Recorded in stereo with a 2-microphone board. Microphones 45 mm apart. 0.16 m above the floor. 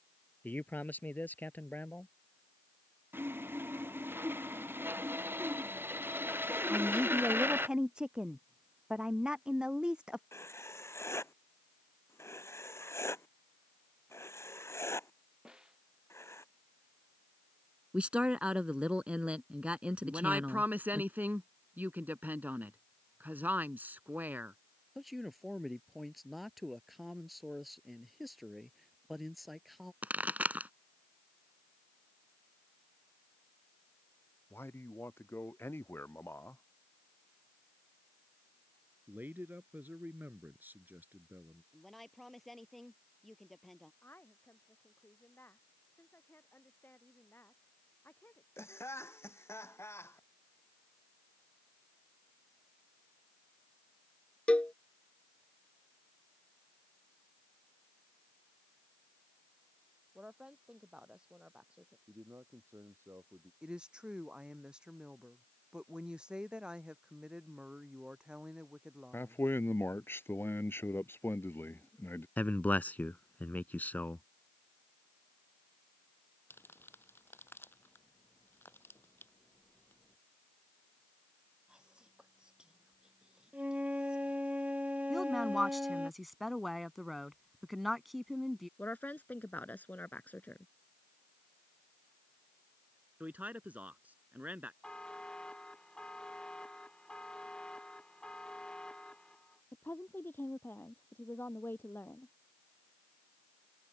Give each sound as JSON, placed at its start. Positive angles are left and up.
{"t": 0.4, "sound": "a man speaking", "side_deg": 40}
{"t": 3.1, "sound": "sawing", "side_deg": -55}
{"t": 6.7, "sound": "a man speaking", "side_deg": -20}
{"t": 10.3, "sound": "writing", "side_deg": 80}
{"t": 15.4, "sound": "a snare drum", "side_deg": -15}
{"t": 17.9, "sound": "a woman speaking", "side_deg": -25}
{"t": 20.0, "sound": "a woman speaking", "side_deg": -45}
{"t": 24.9, "sound": "a man speaking", "side_deg": 0}
{"t": 30.0, "sound": "a pop", "side_deg": -40}
{"t": 34.5, "sound": "a man speaking", "side_deg": 60}
{"t": 39.1, "sound": "a man speaking", "side_deg": -45}
{"t": 41.7, "sound": "a woman speaking", "side_deg": 5}
{"t": 44.0, "sound": "a woman speaking", "side_deg": 55}
{"t": 48.6, "sound": "laughter", "side_deg": 70}
{"t": 54.5, "sound": "a cowbell", "side_deg": 30}
{"t": 60.1, "sound": "a woman speaking", "side_deg": -20}
{"t": 62.1, "sound": "a man speaking", "side_deg": -70}
{"t": 63.6, "sound": "a woman speaking", "side_deg": -20}
{"t": 69.1, "sound": "a man speaking", "side_deg": 60}
{"t": 72.4, "sound": "a man speaking", "side_deg": 40}
{"t": 76.5, "sound": "crumpling", "side_deg": 55}
{"t": 81.7, "sound": "whispering", "side_deg": -20}
{"t": 83.5, "sound": "a flute", "side_deg": -35}
{"t": 85.1, "sound": "a woman speaking", "side_deg": 0}
{"t": 88.8, "sound": "a woman speaking", "side_deg": 40}
{"t": 93.2, "sound": "a man speaking", "side_deg": -40}
{"t": 94.8, "sound": "a buzzer", "side_deg": 20}
{"t": 99.7, "sound": "a woman speaking", "side_deg": 50}